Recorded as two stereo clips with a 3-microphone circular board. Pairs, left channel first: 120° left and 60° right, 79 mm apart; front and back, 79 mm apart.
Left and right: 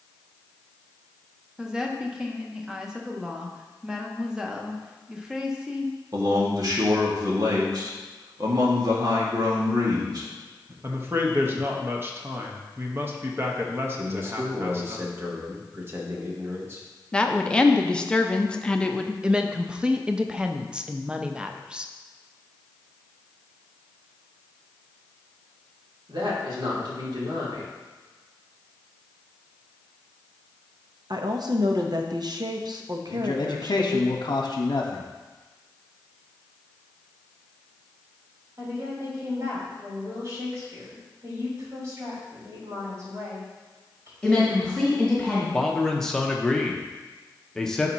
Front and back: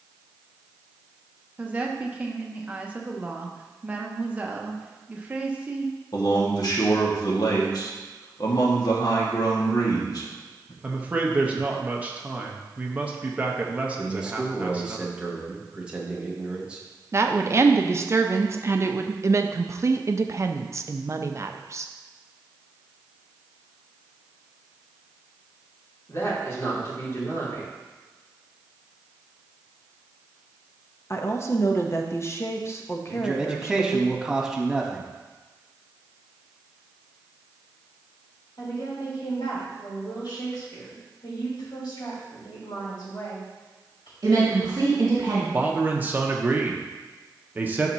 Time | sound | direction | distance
1.6 | a woman speaking | 130° right | 0.9 m
6.1 | a man speaking | 25° right | 1.6 m
10.8 | a man speaking | 115° right | 1.0 m
14.0 | a man speaking | 110° right | 1.3 m
17.1 | a woman speaking | 170° right | 0.6 m
19.2 | a woman speaking | 135° right | 0.5 m
26.1 | a woman speaking | 50° right | 2.5 m
31.1 | a woman speaking | 45° right | 0.8 m
33.1 | a man speaking | 100° left | 1.1 m
38.6 | a woman speaking | 15° right | 3.5 m
44.2 | a woman speaking | 145° right | 2 m
45.5 | a man speaking | 165° right | 0.8 m